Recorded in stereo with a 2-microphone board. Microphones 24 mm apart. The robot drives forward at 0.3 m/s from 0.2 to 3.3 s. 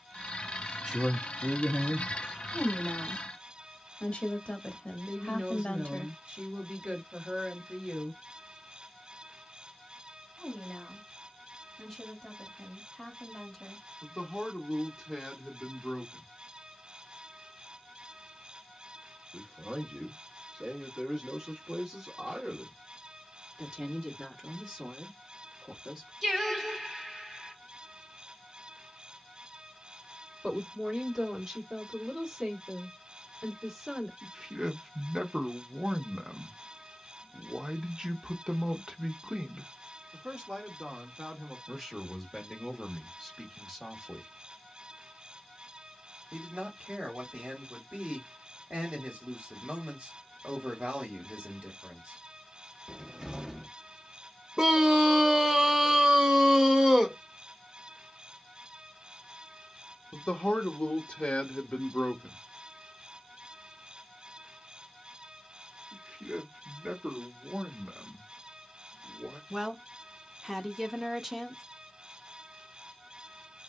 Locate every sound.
0.8 s a man speaking: 35° right (ahead or behind), 0.6 m; by 2.1 s 25° right (ahead or behind), 0.8 m
2.5 s a woman speaking: 55° left (ahead or behind), 0.8 m; by 6.1 s 50° left (ahead or behind), 0.9 m
5.1 s a woman speaking: 55° right (ahead or behind), 1.1 m
10.4 s a woman speaking: centre (ahead or behind), 1.7 m
14.0 s a man speaking: 5° right (ahead or behind), 1.4 m
19.3 s a man speaking: 20° right (ahead or behind), 1.4 m
23.6 s a woman speaking: 30° right (ahead or behind), 1.6 m
26.2 s singing: 10° right (ahead or behind), 1.9 m
30.4 s a woman speaking: 25° right (ahead or behind), 2.0 m
34.2 s a man speaking: 35° right (ahead or behind), 0.7 m
40.1 s a man speaking: 35° right (ahead or behind), 1.4 m
41.7 s a man speaking: 15° right (ahead or behind), 1.2 m
46.3 s a man speaking: 60° right (ahead or behind), 1.3 m
52.9 s a cupboard door: 25° right (ahead or behind), 0.5 m
54.6 s a scream: 30° right (ahead or behind), 0.7 m
60.1 s a man speaking: 45° left (ahead or behind), 0.6 m
65.9 s a man speaking: 60° right (ahead or behind), 1.0 m
69.5 s a woman speaking: 15° right (ahead or behind), 0.7 m